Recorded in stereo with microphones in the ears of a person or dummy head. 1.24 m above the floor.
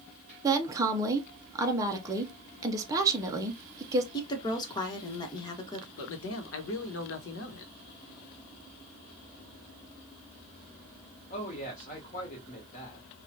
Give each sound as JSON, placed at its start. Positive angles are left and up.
{"t": 0.4, "sound": "a woman speaking", "side_deg": -15, "distance_m": 0.7}
{"t": 4.1, "sound": "a woman speaking", "side_deg": 25, "distance_m": 1.3}
{"t": 6.0, "sound": "a man speaking", "side_deg": 60, "distance_m": 1.2}
{"t": 11.3, "sound": "a man speaking", "side_deg": 35, "distance_m": 1.5}